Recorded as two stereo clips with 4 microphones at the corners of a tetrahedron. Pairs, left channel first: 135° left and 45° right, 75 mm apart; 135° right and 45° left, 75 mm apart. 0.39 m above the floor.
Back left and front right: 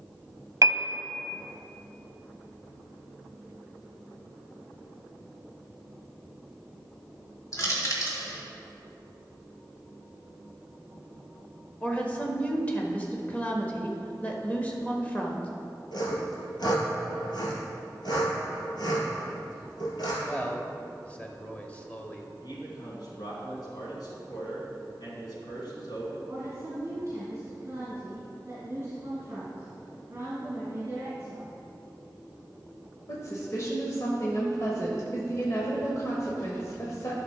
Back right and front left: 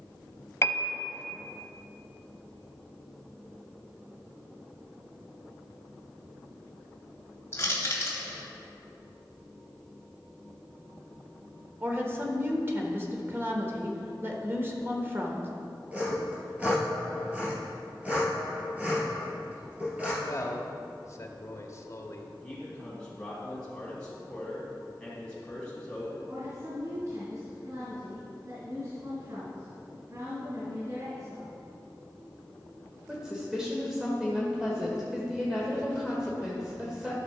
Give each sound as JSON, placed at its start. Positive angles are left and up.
{"t": 0.6, "sound": "a piano", "azimuth_deg": -85, "distance_m": 0.7}
{"t": 7.5, "sound": "crushing", "azimuth_deg": 170, "distance_m": 2.5}
{"t": 11.8, "sound": "a woman speaking", "azimuth_deg": 80, "distance_m": 1.3}
{"t": 15.9, "sound": "sawing", "azimuth_deg": 115, "distance_m": 2.5}
{"t": 20.2, "sound": "a man speaking", "azimuth_deg": -160, "distance_m": 1.1}
{"t": 22.4, "sound": "a man speaking", "azimuth_deg": 145, "distance_m": 3.5}
{"t": 26.3, "sound": "a woman speaking", "azimuth_deg": 5, "distance_m": 2.5}
{"t": 33.1, "sound": "a woman speaking", "azimuth_deg": 125, "distance_m": 1.4}